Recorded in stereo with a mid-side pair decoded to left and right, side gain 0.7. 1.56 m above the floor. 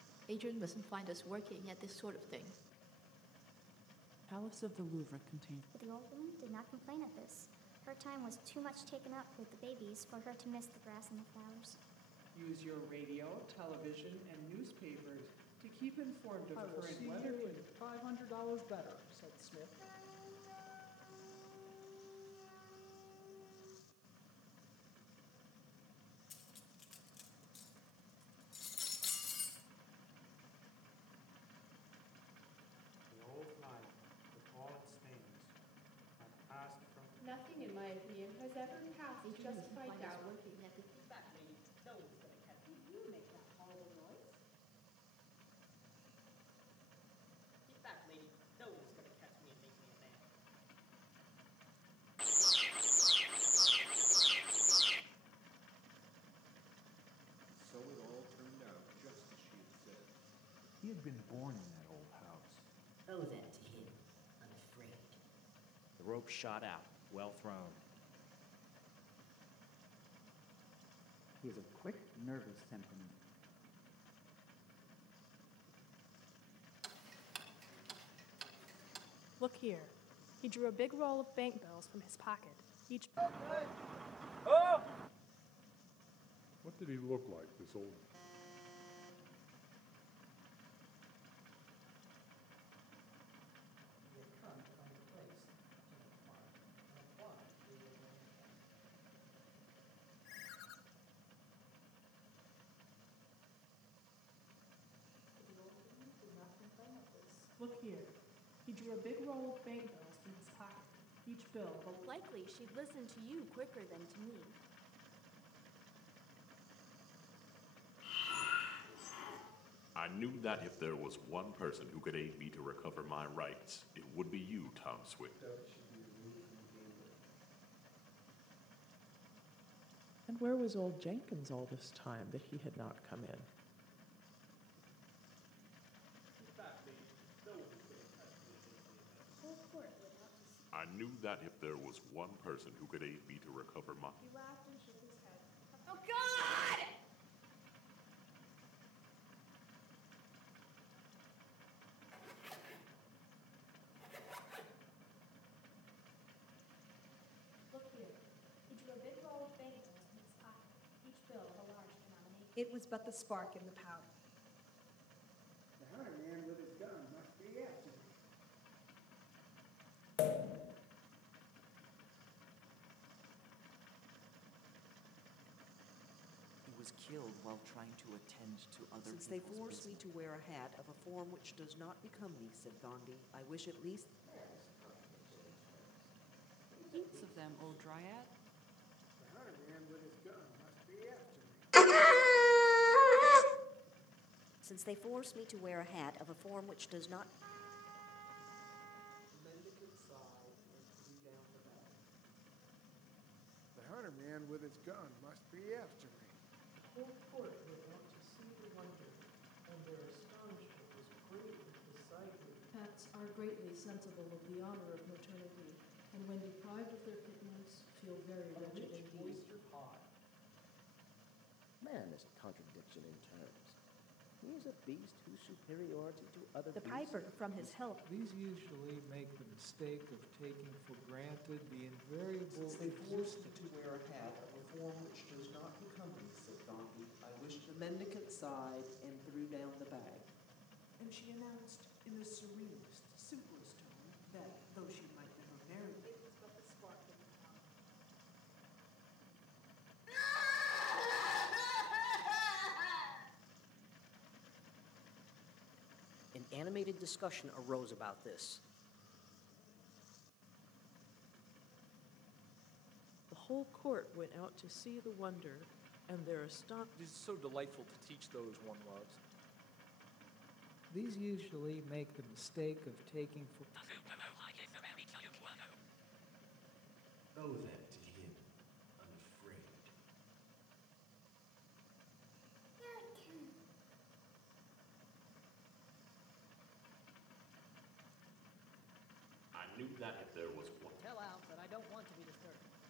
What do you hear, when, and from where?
0.3 s a woman speaking: 10° right, 1.7 m
4.3 s a woman speaking: 10° right, 0.8 m
5.7 s a woman speaking: 45° right, 1.6 m
12.3 s a woman speaking: 65° right, 3 m
16.6 s a woman speaking: 60° left, 1.4 m
19.8 s a flute: 15° left, 3.5 m
26.3 s cutlery clinking: 30° left, 2.5 m
33.1 s a man speaking: 20° left, 5 m
37.2 s a woman speaking: 15° right, 9 m
39.2 s a woman speaking: 70° right, 1.7 m
40.9 s a man speaking: 15° left, 9 m
42.7 s a woman speaking: 45° left, 3 m
47.7 s a man speaking: 25° left, 5 m
52.2 s an alarm: straight ahead, 0.6 m
57.5 s a man speaking: 45° right, 2 m
60.8 s a man speaking: 40° left, 1.1 m
63.1 s a man speaking: 45° right, 5.5 m
66.0 s a man speaking: 55° left, 0.9 m
71.4 s a man speaking: 10° left, 1.4 m
76.8 s ticking: 30° right, 1.8 m
79.4 s a woman speaking: 60° left, 0.6 m
83.2 s a shout: 20° right, 0.5 m
86.6 s a man speaking: 15° left, 0.9 m
88.1 s a buzzer: 25° right, 3.5 m
94.0 s a man speaking: 40° right, 8 m
100.2 s a ringtone: 60° left, 1.3 m
105.4 s a woman speaking: 50° left, 7 m
107.6 s a woman speaking: 20° right, 2.5 m
112.1 s a woman speaking: 30° right, 1.3 m
118.0 s breathing: 55° left, 3.5 m
120.0 s a man speaking: 30° left, 1.6 m
125.4 s a man speaking: 20° right, 8.5 m
130.3 s a woman speaking: 5° right, 0.7 m
136.4 s a man speaking: 35° right, 4.5 m
139.3 s a woman speaking: 30° left, 4 m
140.7 s a man speaking: 40° left, 1.0 m
144.2 s a woman speaking: 55° left, 3 m
145.9 s a shout: 55° right, 1.2 m
152.1 s a zipper: straight ahead, 3 m
157.7 s a woman speaking: 35° left, 10 m
162.6 s a woman speaking: 5° left, 2.5 m
165.8 s a man speaking: 50° right, 3.5 m
170.2 s a pop: 65° left, 1.6 m
176.7 s a man speaking: 55° right, 1.1 m
179.0 s a woman speaking: 20° left, 1.5 m
184.2 s a man speaking: 5° left, 6 m
186.9 s a woman speaking: 55° right, 1.3 m
189.2 s a man speaking: 10° left, 5 m
191.7 s a scream: 5° left, 2.5 m
194.6 s a woman speaking: 25° left, 0.9 m
197.4 s a trumpet: 65° right, 5 m
199.3 s a woman speaking: 55° right, 6 m
203.8 s a man speaking: 50° right, 1.0 m
206.8 s a woman speaking: 60° right, 8.5 m
212.7 s a woman speaking: 45° left, 3 m
218.6 s a woman speaking: 20° left, 9.5 m
221.8 s a man speaking: 65° left, 0.6 m
226.8 s a woman speaking: 15° right, 1.5 m
228.1 s a man speaking: 40° right, 2.0 m
232.5 s a woman speaking: 35° left, 8.5 m
237.7 s a woman speaking: 40° left, 3 m
241.0 s a woman speaking: 70° left, 3 m
246.0 s a woman speaking: 30° right, 6 m
250.1 s crying: 45° left, 5.5 m
256.3 s a man speaking: 35° left, 0.7 m
263.3 s a woman speaking: 50° left, 0.7 m
266.9 s a man speaking: 30° right, 1.1 m
270.9 s a man speaking: 5° left, 1.4 m
273.7 s whispering: 25° left, 0.6 m
277.4 s a man speaking: 60° right, 5 m
282.8 s a child speaking: 10° right, 4.5 m
289.5 s a man speaking: 50° right, 4.5 m
291.0 s a man speaking: 50° left, 1.5 m